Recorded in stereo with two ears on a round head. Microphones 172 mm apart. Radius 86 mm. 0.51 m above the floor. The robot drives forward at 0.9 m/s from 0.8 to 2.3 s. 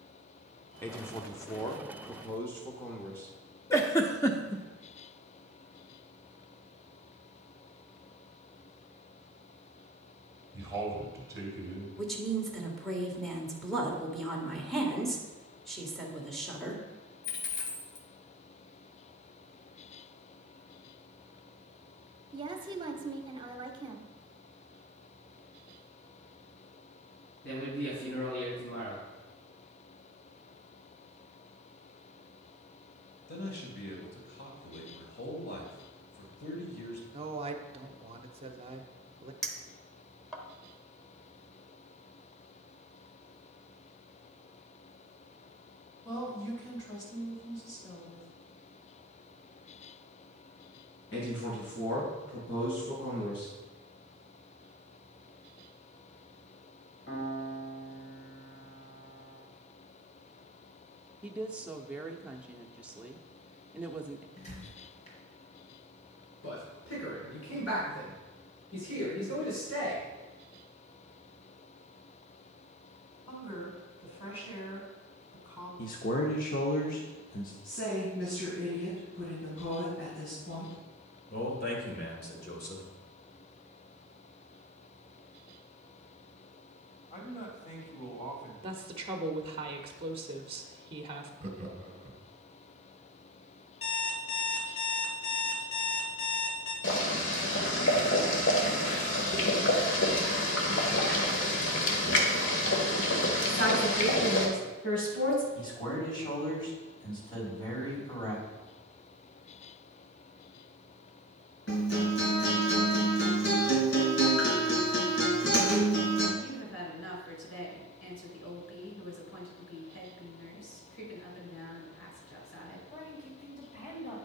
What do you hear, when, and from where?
0.8 s a man speaking: 15° left (ahead or behind), 1.0 m; by 3.3 s 10° left (ahead or behind), 1.0 m
3.7 s a giggle: 15° left (ahead or behind), 0.7 m
10.5 s a man speaking: 15° right (ahead or behind), 2.5 m
12.0 s a woman speaking: centre (ahead or behind), 1.8 m
17.2 s a dropped coin: 55° left (ahead or behind), 1.5 m
22.3 s a woman speaking: 25° right (ahead or behind), 0.9 m
27.4 s a man speaking: 60° left (ahead or behind), 4 m
33.3 s a man speaking: 55° left (ahead or behind), 2.5 m
37.1 s a man speaking: 30° right (ahead or behind), 0.8 m
39.4 s a clink: centre (ahead or behind), 1.2 m
46.0 s a woman speaking: 20° left (ahead or behind), 3.5 m
51.1 s a man speaking: 75° left (ahead or behind), 4 m
57.1 s a piano: 65° left (ahead or behind), 3 m
61.2 s a woman speaking: 5° right (ahead or behind), 0.7 m
64.4 s a squeak: 35° left (ahead or behind), 3 m
66.4 s a man speaking: 80° left, 4.5 m
73.3 s a woman speaking: 35° left (ahead or behind), 3 m
75.8 s a man speaking: 45° left (ahead or behind), 0.9 m
77.6 s a woman speaking: 70° left (ahead or behind), 3.5 m
81.3 s a man speaking: 50° left (ahead or behind), 2.5 m
87.1 s a man speaking: 40° left (ahead or behind), 2.5 m
88.6 s a woman speaking: 30° right (ahead or behind), 0.9 m
91.4 s laughter: 40° right (ahead or behind), 1.9 m
93.8 s an alarm clock: 80° left, 2 m
96.8 s boiling: 65° left (ahead or behind), 1.7 m
103.5 s a woman speaking: 45° left (ahead or behind), 3.5 m
105.5 s a man speaking: 25° left (ahead or behind), 3.5 m
111.7 s a guitar: 70° left (ahead or behind), 3.5 m
116.4 s a woman speaking: 80° left, 5 m
122.9 s a woman speaking: 50° left (ahead or behind), 2.5 m